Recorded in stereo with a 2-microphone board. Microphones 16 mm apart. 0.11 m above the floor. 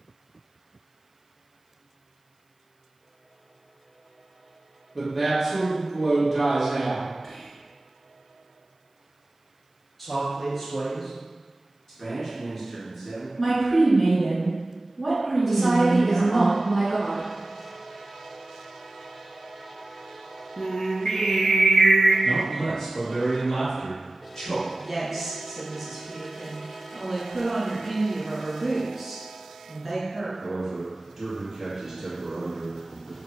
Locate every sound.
5.0 s a woman speaking: centre (ahead or behind), 1.7 m
7.2 s whispering: 25° left (ahead or behind), 1.3 m
10.0 s a man speaking: 5° left (ahead or behind), 1.9 m
11.9 s a man speaking: 30° left (ahead or behind), 1.8 m
13.4 s a woman speaking: 25° left (ahead or behind), 1.5 m
15.5 s a woman speaking: 15° right (ahead or behind), 1.6 m
20.6 s singing: 50° left (ahead or behind), 0.7 m
22.2 s a man speaking: 25° left (ahead or behind), 1.8 m
24.8 s a woman speaking: 15° right (ahead or behind), 1.1 m
30.4 s a man speaking: 15° right (ahead or behind), 1.7 m